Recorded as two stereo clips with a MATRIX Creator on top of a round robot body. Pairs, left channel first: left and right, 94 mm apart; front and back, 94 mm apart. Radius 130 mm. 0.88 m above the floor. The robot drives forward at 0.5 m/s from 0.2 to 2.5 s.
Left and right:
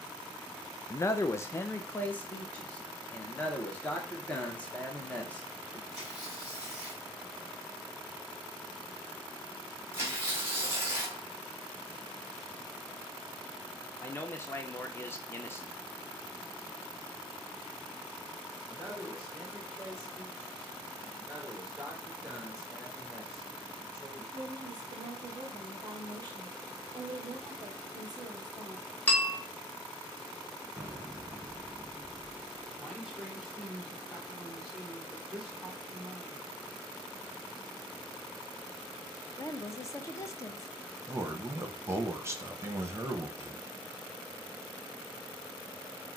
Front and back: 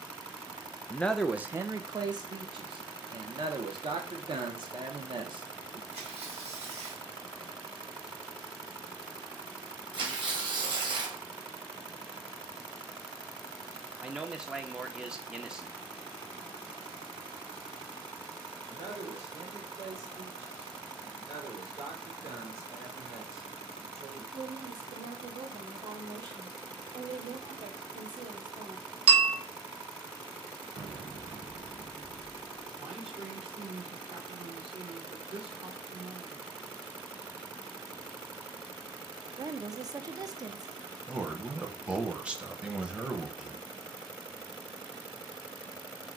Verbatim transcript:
Another was Henry Clay's speeches. And another was Doctor Dunn's family medicine. I know Miss Langmore is innocent. Another was Henry Clay's speeches. Another was Doctor Dunn's family medicine. Police could not be open without motion, and made no effort to conceal its form. Fine strange things have happened in the city at this hot night. When was it such a distance? Lord, what a bore stopping with her woman.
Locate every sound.
0.9 s a man speaking: 55° left, 0.5 m; by 5.8 s 165° left, 0.8 m
5.9 s tearing paper: 170° right, 3.5 m
9.9 s tearing paper: 150° right, 1.8 m
14.0 s a man speaking: 110° left, 0.9 m
18.7 s a man speaking: 175° right, 2.5 m
24.3 s a woman speaking: 140° right, 3 m
29.1 s a bell: 165° left, 0.9 m
30.8 s an explosion: 170° right, 3.5 m
32.8 s a man speaking: 175° right, 2.5 m
39.4 s a woman speaking: 140° left, 0.7 m
41.1 s a man speaking: 110° right, 0.9 m